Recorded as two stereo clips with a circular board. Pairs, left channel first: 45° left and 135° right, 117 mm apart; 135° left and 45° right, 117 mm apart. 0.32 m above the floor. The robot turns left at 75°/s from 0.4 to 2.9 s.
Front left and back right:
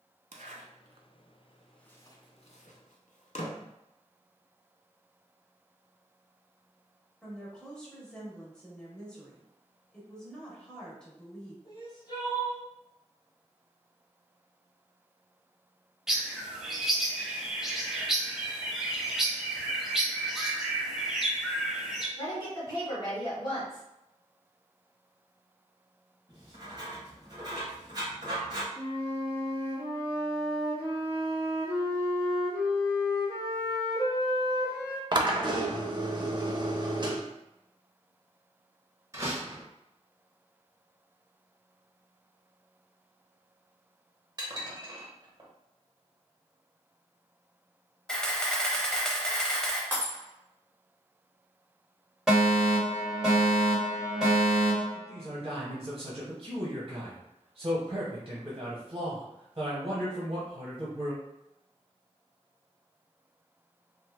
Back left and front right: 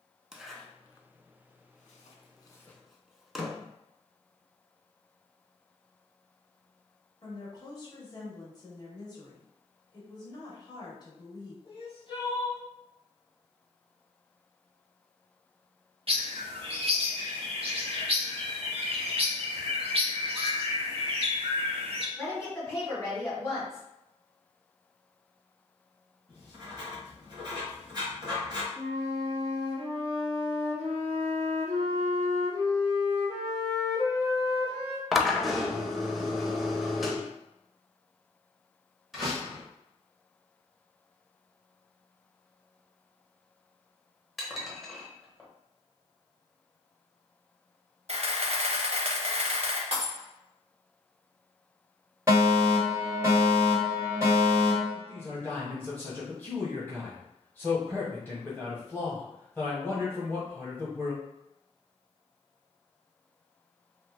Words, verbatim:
From their close resemblance in their misery, it was not hard to believe. Please don't. Let him get the paper ready at once. Of such a peculiar kind, so perfect and without a flaw, that I wondered from what part of the world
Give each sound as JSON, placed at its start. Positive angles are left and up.
{"t": 0.3, "sound": "a zipper", "azimuth_deg": -130, "distance_m": 0.5}
{"t": 7.2, "sound": "a woman speaking", "azimuth_deg": 125, "distance_m": 1.1}
{"t": 11.7, "sound": "crying", "azimuth_deg": 95, "distance_m": 1.0}
{"t": 16.1, "sound": "a bird", "azimuth_deg": -50, "distance_m": 0.7}
{"t": 22.2, "sound": "a woman speaking", "azimuth_deg": 70, "distance_m": 1.6}
{"t": 26.3, "sound": "writing", "azimuth_deg": -90, "distance_m": 1.3}
{"t": 28.8, "sound": "a flute", "azimuth_deg": -85, "distance_m": 1.5}
{"t": 35.1, "sound": "a drill", "azimuth_deg": -135, "distance_m": 0.6}
{"t": 39.1, "sound": "a door slam", "azimuth_deg": -130, "distance_m": 1.0}
{"t": 44.4, "sound": "dishes clattering", "azimuth_deg": -135, "distance_m": 0.8}
{"t": 48.1, "sound": "a camera shutter", "azimuth_deg": -40, "distance_m": 0.5}
{"t": 49.9, "sound": "breaking glass", "azimuth_deg": -65, "distance_m": 1.8}
{"t": 52.3, "sound": "a fire alarm", "azimuth_deg": -55, "distance_m": 1.9}
{"t": 54.9, "sound": "a man speaking", "azimuth_deg": -145, "distance_m": 1.3}